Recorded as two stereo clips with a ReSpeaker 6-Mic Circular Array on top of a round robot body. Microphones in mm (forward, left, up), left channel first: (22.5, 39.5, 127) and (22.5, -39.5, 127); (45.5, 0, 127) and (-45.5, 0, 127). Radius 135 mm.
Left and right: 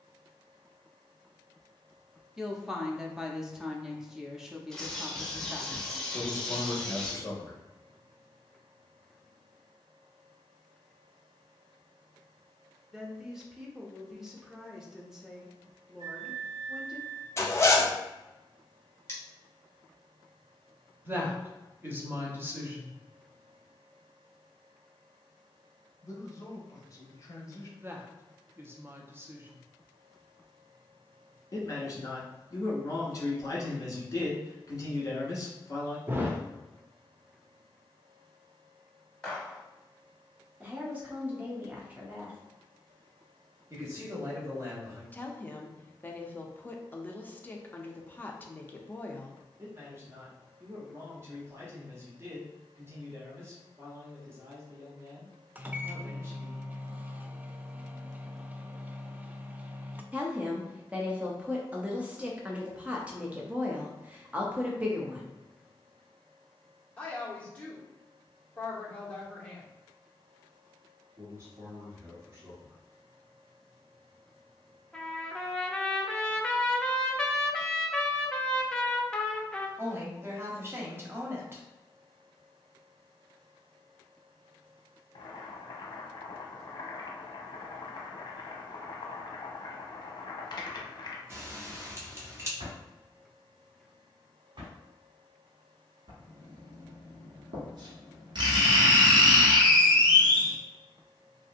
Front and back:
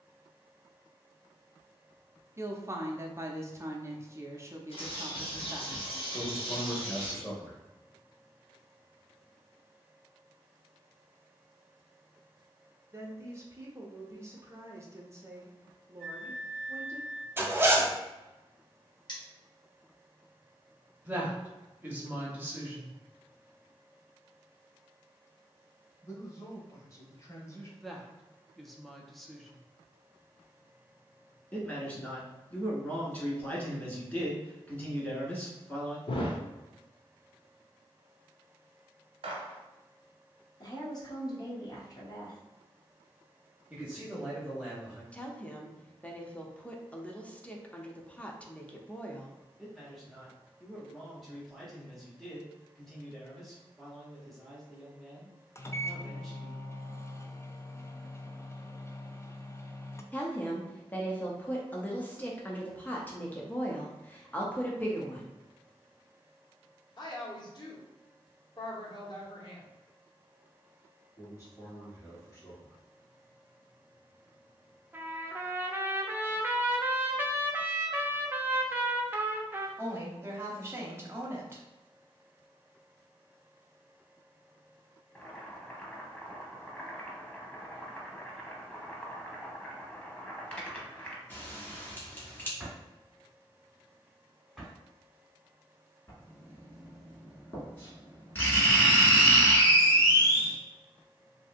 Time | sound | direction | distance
2.4 | a woman speaking | 170° right | 0.8 m
4.7 | a bird | 10° left | 0.9 m
6.1 | a man speaking | 50° left | 1.1 m
12.9 | a woman speaking | 170° right | 1.0 m
16.0 | a flute | 55° left | 1.0 m
17.4 | a zipper | 125° left | 0.8 m
19.1 | cutlery clinking | 35° left | 1.3 m
21.1 | a woman speaking | 125° right | 1.2 m
26.0 | a man speaking | 50° left | 1.2 m
27.8 | a woman speaking | 90° right | 0.7 m
31.5 | a man speaking | 65° left | 1.5 m
36.1 | a thud | 25° right | 0.6 m
39.2 | a gunshot | 170° left | 0.5 m
40.6 | a woman speaking | 25° right | 1.3 m
43.7 | a man speaking | 110° right | 1.2 m
45.1 | a woman speaking | 60° left | 0.7 m
49.6 | a man speaking | 90° right | 1.4 m
55.5 | a microwave | 35° right | 0.5 m
60.1 | a woman speaking | 45° right | 0.7 m
67.0 | a woman speaking | 20° left | 1.5 m
71.2 | a man speaking | 40° right | 1.6 m
74.9 | a trumpet | 150° left | 0.7 m
79.8 | a woman speaking | 130° right | 1.1 m
85.2 | boiling | 75° left | 0.9 m
91.3 | a bell | 60° right | 1.4 m
92.6 | a drawer | 90° right | 1.5 m
96.1 | writing | 70° right | 1.1 m